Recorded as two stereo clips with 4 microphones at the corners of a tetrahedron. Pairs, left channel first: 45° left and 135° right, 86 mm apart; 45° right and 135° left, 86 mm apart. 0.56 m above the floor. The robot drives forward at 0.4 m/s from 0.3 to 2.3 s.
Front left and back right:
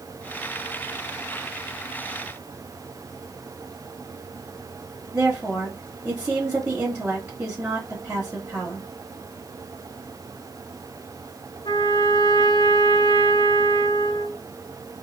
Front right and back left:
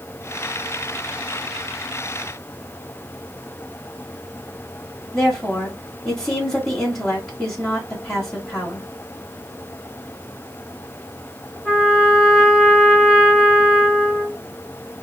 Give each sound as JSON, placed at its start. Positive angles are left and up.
{"t": 5.1, "sound": "a woman speaking", "azimuth_deg": -125, "distance_m": 1.3}
{"t": 11.7, "sound": "a trumpet", "azimuth_deg": 50, "distance_m": 0.7}